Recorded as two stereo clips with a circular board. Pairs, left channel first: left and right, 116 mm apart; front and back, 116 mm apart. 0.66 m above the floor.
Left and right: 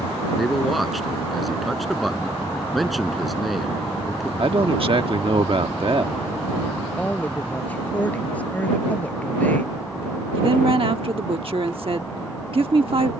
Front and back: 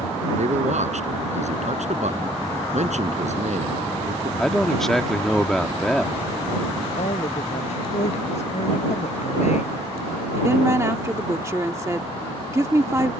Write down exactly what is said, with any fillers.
Mabel watched as he touched a button, mentioned his name. I don't exactly know about that. All of the possibilities are in the public domain. He then ran after the butcher and said, "Give me five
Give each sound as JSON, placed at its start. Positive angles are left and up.
{"t": 0.3, "sound": "a man speaking", "azimuth_deg": 180}
{"t": 4.4, "sound": "a man speaking", "azimuth_deg": -85}
{"t": 7.0, "sound": "a woman speaking", "azimuth_deg": 10}
{"t": 10.3, "sound": "a woman speaking", "azimuth_deg": -120}